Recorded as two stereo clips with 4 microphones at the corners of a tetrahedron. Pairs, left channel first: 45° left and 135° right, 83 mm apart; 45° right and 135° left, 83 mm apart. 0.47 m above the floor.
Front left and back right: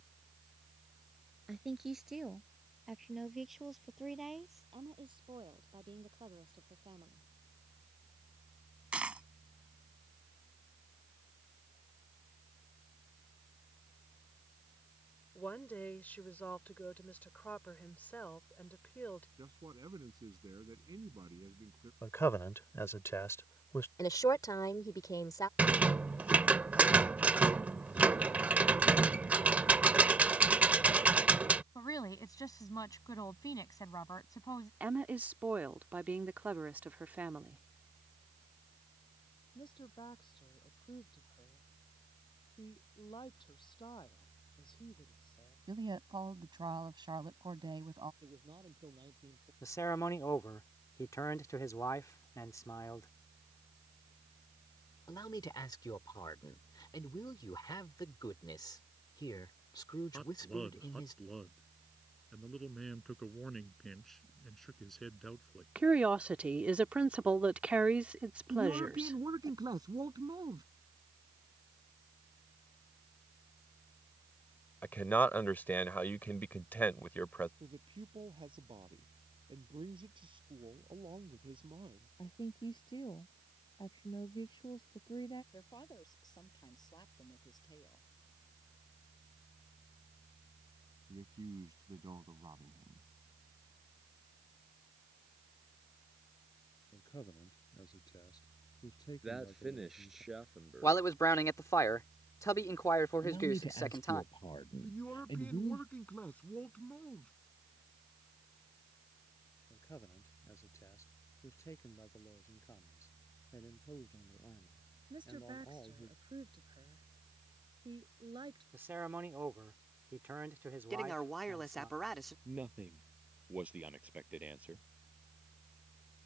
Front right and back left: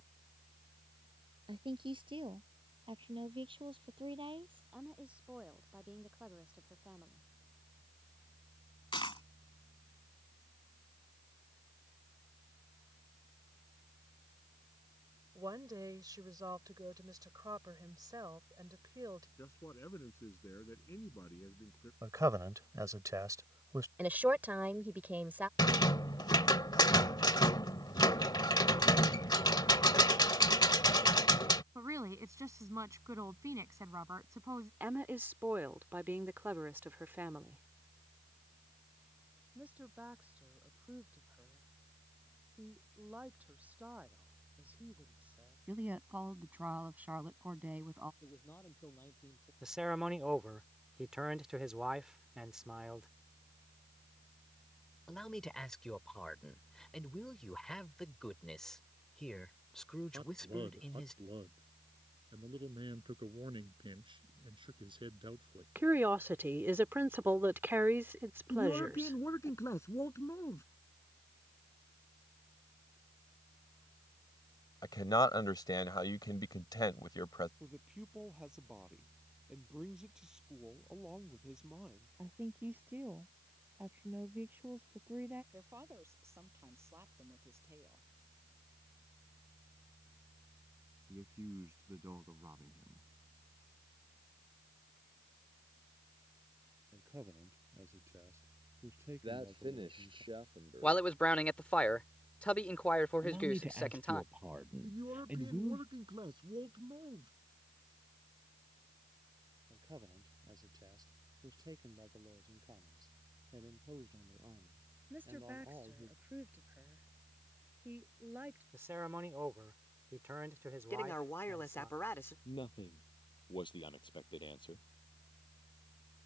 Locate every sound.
1.5 s a woman speaking: 140° left; by 4.6 s 135° left
4.7 s a woman speaking: 150° right
8.9 s a dropped coin: 60° right
15.3 s a woman speaking: 110° left
19.4 s a man speaking: 100° right
22.0 s a man speaking: 95° left
24.0 s a woman speaking: 70° left
25.6 s a rattle: 65° right
31.8 s a woman speaking: 85° left
34.8 s a woman speaking: 170° left
39.5 s a woman speaking: 65° left
45.7 s a woman speaking: 155° right
48.2 s a man speaking: 110° right
49.6 s a man speaking: 55° left
55.1 s a man speaking: 40° left
60.1 s a man speaking: 130° left
65.8 s a woman speaking: 165° left
68.5 s a man speaking: 100° right
74.8 s a man speaking: 20° right
77.6 s a man speaking: 140° right
82.2 s a woman speaking: 70° left
85.5 s a woman speaking: 80° left
91.1 s a man speaking: 170° right
96.9 s a man speaking: 80° left
99.2 s a man speaking: 140° left
100.8 s a man speaking: 20° left
103.2 s a man speaking: 65° left
104.8 s a man speaking: 115° left
109.7 s a man speaking: 95° left
115.1 s a woman speaking: 155° right
118.7 s a man speaking: 175° left
120.9 s a man speaking: 40° right
122.5 s a man speaking: 60° right